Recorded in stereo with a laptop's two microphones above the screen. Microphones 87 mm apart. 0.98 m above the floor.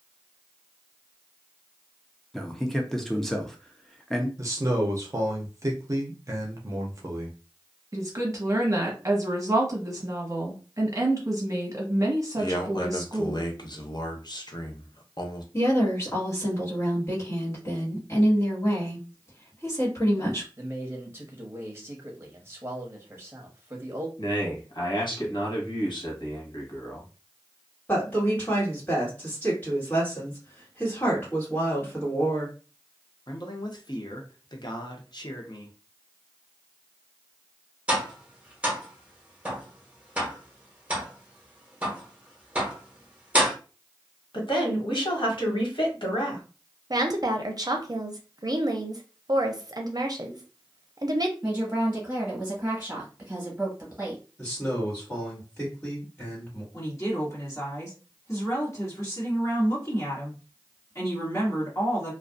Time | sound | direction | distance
2.3 | a man speaking | 5° left (ahead or behind) | 0.7 m
4.4 | a man speaking | 35° right (ahead or behind) | 0.6 m
7.9 | a woman speaking | 35° right (ahead or behind) | 0.9 m
12.4 | a man speaking | 55° left (ahead or behind) | 0.6 m
15.5 | a woman speaking | 35° left (ahead or behind) | 1.6 m
20.6 | a man speaking | 30° right (ahead or behind) | 1.0 m
24.2 | a man speaking | 60° left (ahead or behind) | 1.0 m
27.9 | a woman speaking | 20° left (ahead or behind) | 1.7 m
33.3 | a man speaking | 55° left (ahead or behind) | 0.7 m
37.9 | tapping | 15° right (ahead or behind) | 0.8 m
44.3 | a woman speaking | 70° left (ahead or behind) | 1.2 m
46.9 | a woman speaking | 45° right (ahead or behind) | 0.6 m
51.4 | a woman speaking | 20° right (ahead or behind) | 0.9 m
54.4 | a man speaking | 25° left (ahead or behind) | 1.6 m
56.7 | a woman speaking | 35° left (ahead or behind) | 1.8 m